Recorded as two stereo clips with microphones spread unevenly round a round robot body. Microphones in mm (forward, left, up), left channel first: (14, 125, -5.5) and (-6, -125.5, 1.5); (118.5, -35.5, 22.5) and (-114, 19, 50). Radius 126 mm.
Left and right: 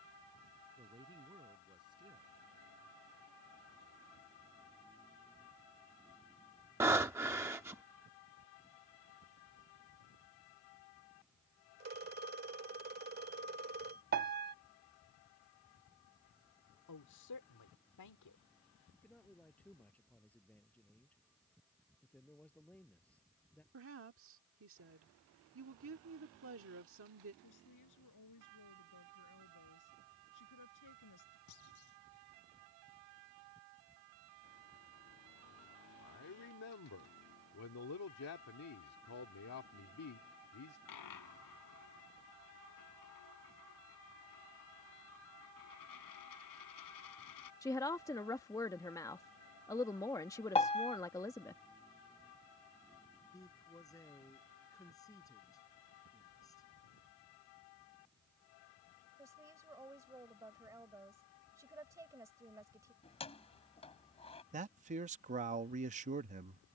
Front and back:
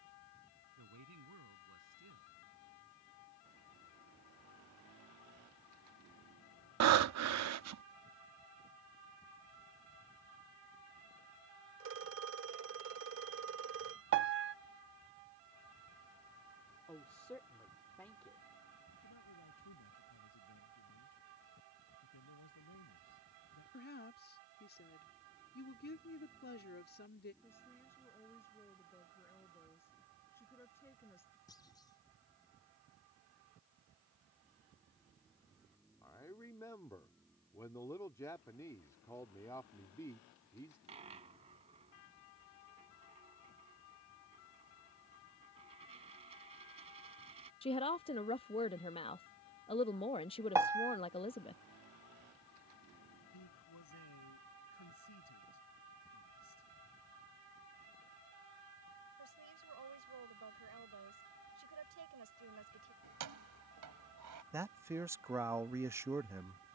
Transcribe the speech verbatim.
The waiting world was still. Oh, certainly. Thank you. Do not rely too much upon his advantage in age. But then there was the lameness. That perhaps, he said, you will give me the pleasure of some bit. The sleeves were always rolled above her elbows. She could have taken us. I remember when the little Japanese called me off me beat. He's. She had often a rough word in her mouth. A little more, and she would have sworn like Elizabeth. It was a conceited jest. Her sleeves were always rolled above her elbows. She could have taken us through Musketeer. That fierce growl reassured him.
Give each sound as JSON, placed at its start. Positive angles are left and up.
{"t": 0.8, "sound": "a man speaking", "azimuth_deg": -170}
{"t": 6.8, "sound": "breathing", "azimuth_deg": -175}
{"t": 11.8, "sound": "a phone ringing", "azimuth_deg": -150}
{"t": 14.1, "sound": "a piano", "azimuth_deg": -150}
{"t": 16.9, "sound": "a woman speaking", "azimuth_deg": 70}
{"t": 18.9, "sound": "a man speaking", "azimuth_deg": 0}
{"t": 23.7, "sound": "a woman speaking", "azimuth_deg": -55}
{"t": 27.4, "sound": "a woman speaking", "azimuth_deg": 70}
{"t": 31.5, "sound": "a clunk", "azimuth_deg": 65}
{"t": 36.0, "sound": "a man speaking", "azimuth_deg": 65}
{"t": 40.9, "sound": "a dropped coin", "azimuth_deg": 100}
{"t": 47.6, "sound": "a woman speaking", "azimuth_deg": 20}
{"t": 50.5, "sound": "a piano", "azimuth_deg": 90}
{"t": 53.3, "sound": "a man speaking", "azimuth_deg": 10}
{"t": 59.2, "sound": "a woman speaking", "azimuth_deg": -175}
{"t": 63.0, "sound": "keys jangling", "azimuth_deg": 155}
{"t": 64.5, "sound": "a man speaking", "azimuth_deg": -110}